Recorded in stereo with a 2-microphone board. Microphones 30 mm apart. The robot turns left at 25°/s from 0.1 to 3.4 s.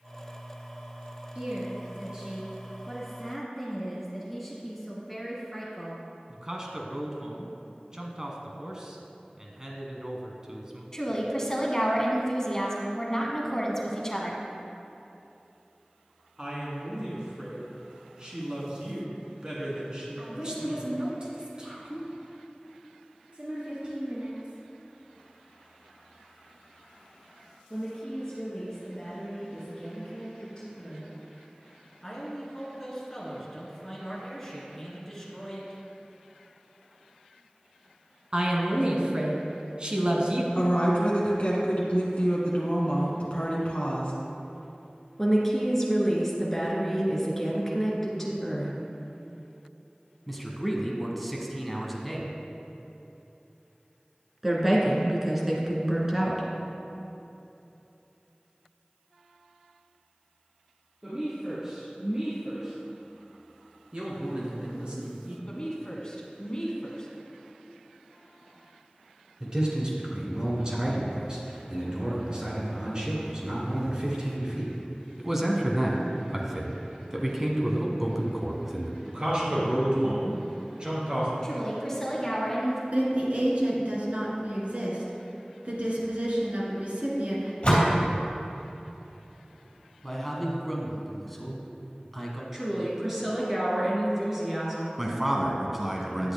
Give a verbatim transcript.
Dear, said she, what a sad thing it is that he should be so very frightful. Lukashka rode home, jumped off the horse, and handed it over to his mother. Truly, Priscilla Gower and enthusiasm were not in accordance with each other. I am only afraid she loves you better than she loves I wish there was a note to this cabin. Summer fifteen minutes. When the key is released, the battery is again connected to her. I only hope those fellows don't find our airship and destroy it. I am only afraid she loves you. Arrived where they could get a good oblique view of the Duomo, the party paused. When the key is released, the battery is again connected to Earth. Mister Greeley worked sixteen hours a day. They're begging because they've been burnt out. But me first, me first. The old woman had been listening. But me first, me first. The distance between Roland's hiding place and the door on the side of the odd ship was not more than fifteen feet. It was after that, I think, that we came to a little open court within the... Lukashka rode home, jumped off... Truly, Priscilla Gower and... But if the agent does not exist, the disposition of the recipient... By having grown up in the school, I got... Truly, Priscilla Gower and enthusiasm... My father, replied Lorenzo.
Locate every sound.
1.4 s a woman speaking: 125° right, 1.5 m; by 6.0 s straight behind, 1.5 m
6.3 s a man speaking: 25° right (ahead or behind), 1.2 m
10.9 s a woman speaking: 20° left (ahead or behind), 1.1 m
16.4 s a woman speaking: 30° right (ahead or behind), 2 m
20.2 s a woman speaking: 35° right (ahead or behind), 2.0 m
23.3 s a woman speaking: 50° right (ahead or behind), 2.5 m
27.7 s a woman speaking: 20° left (ahead or behind), 2.5 m
32.0 s a man speaking: 5° left (ahead or behind), 2.5 m
38.3 s a woman speaking: 35° right (ahead or behind), 1.2 m
40.5 s a woman speaking: 40° left (ahead or behind), 1.4 m
45.2 s a woman speaking: 10° left (ahead or behind), 1.9 m
50.3 s a man speaking: centre (ahead or behind), 1.1 m
54.4 s a woman speaking: 10° right (ahead or behind), 1.6 m
61.0 s a woman speaking: 25° right (ahead or behind), 3 m
63.9 s a man speaking: 40° right (ahead or behind), 2.5 m
65.5 s a woman speaking: 30° left (ahead or behind), 1.4 m
69.4 s a man speaking: 30° right (ahead or behind), 2.5 m
75.2 s a man speaking: 15° right (ahead or behind), 1.1 m
79.0 s a man speaking: 35° right (ahead or behind), 2.5 m
81.4 s a woman speaking: 20° left (ahead or behind), 1.8 m
82.9 s a woman speaking: 55° right (ahead or behind), 2 m
87.6 s a door slam: 40° left (ahead or behind), 2.5 m
90.0 s a man speaking: 5° left (ahead or behind), 1.2 m
92.5 s a woman speaking: 15° right (ahead or behind), 2.5 m
95.0 s a man speaking: 10° right (ahead or behind), 1.1 m